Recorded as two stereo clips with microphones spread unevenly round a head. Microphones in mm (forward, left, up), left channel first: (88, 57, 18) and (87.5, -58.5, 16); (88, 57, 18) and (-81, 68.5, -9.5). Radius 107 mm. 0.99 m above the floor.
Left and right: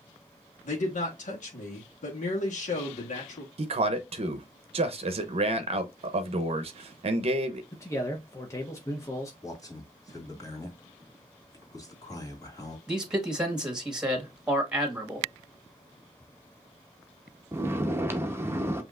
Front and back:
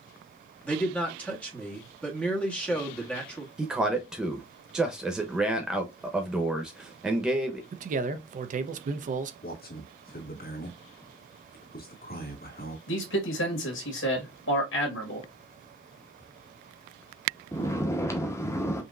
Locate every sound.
0.6 s a man speaking: 80° left, 1.3 m
3.6 s a man speaking: 105° right, 0.8 m
7.7 s a man speaking: 160° left, 0.8 m
9.4 s a man speaking: 30° left, 2 m
12.9 s a man speaking: 5° right, 1.6 m
17.5 s snoring: 80° right, 0.8 m